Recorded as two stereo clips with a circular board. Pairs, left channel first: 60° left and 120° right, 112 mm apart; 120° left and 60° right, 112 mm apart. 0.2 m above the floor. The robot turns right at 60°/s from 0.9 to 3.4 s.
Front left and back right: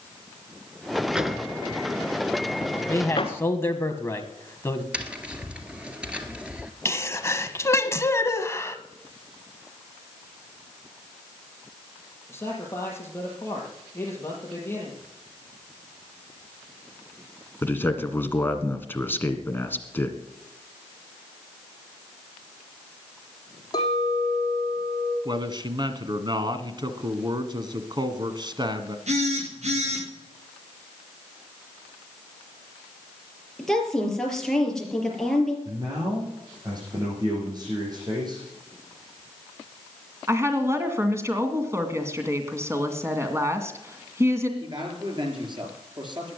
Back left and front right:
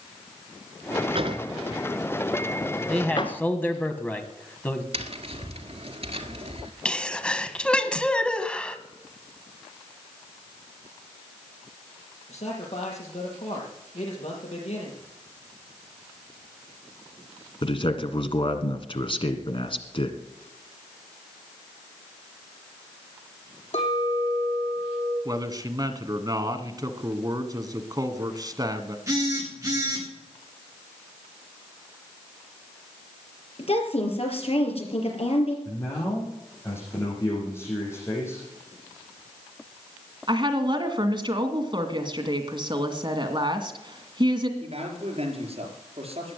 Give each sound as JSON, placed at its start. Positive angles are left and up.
{"t": 1.1, "sound": "a drawer", "azimuth_deg": -40, "distance_m": 1.3}
{"t": 2.9, "sound": "a man speaking", "azimuth_deg": 50, "distance_m": 1.2}
{"t": 4.9, "sound": "tapping", "azimuth_deg": -40, "distance_m": 1.6}
{"t": 6.8, "sound": "a sneeze", "azimuth_deg": 55, "distance_m": 1.1}
{"t": 12.3, "sound": "a man speaking", "azimuth_deg": 125, "distance_m": 6.0}
{"t": 17.6, "sound": "a man speaking", "azimuth_deg": 125, "distance_m": 1.6}
{"t": 23.7, "sound": "a clink", "azimuth_deg": 110, "distance_m": 5.5}
{"t": 25.2, "sound": "a man speaking", "azimuth_deg": -100, "distance_m": 1.5}
{"t": 29.1, "sound": "a phone buzzing", "azimuth_deg": -125, "distance_m": 8.5}
{"t": 33.6, "sound": "a woman speaking", "azimuth_deg": 145, "distance_m": 5.0}
{"t": 35.6, "sound": "a man speaking", "azimuth_deg": -175, "distance_m": 6.5}
{"t": 40.3, "sound": "a woman speaking", "azimuth_deg": -65, "distance_m": 2.0}
{"t": 44.6, "sound": "a man speaking", "azimuth_deg": -75, "distance_m": 4.5}